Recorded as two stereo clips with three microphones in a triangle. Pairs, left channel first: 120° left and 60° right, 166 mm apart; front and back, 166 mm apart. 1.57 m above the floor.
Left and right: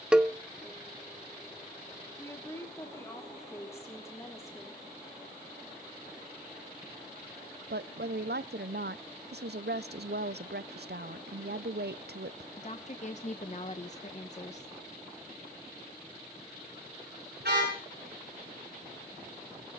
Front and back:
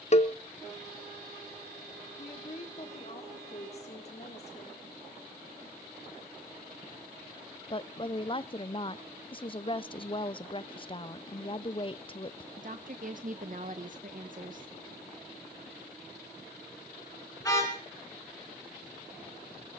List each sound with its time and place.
0.1 s a cowbell: 25° left, 0.9 m
2.2 s a woman speaking: 50° left, 3.5 m
7.7 s a woman speaking: 60° right, 0.7 m
12.6 s a woman speaking: 155° left, 1.0 m
17.4 s a car horn: 70° right, 7.5 m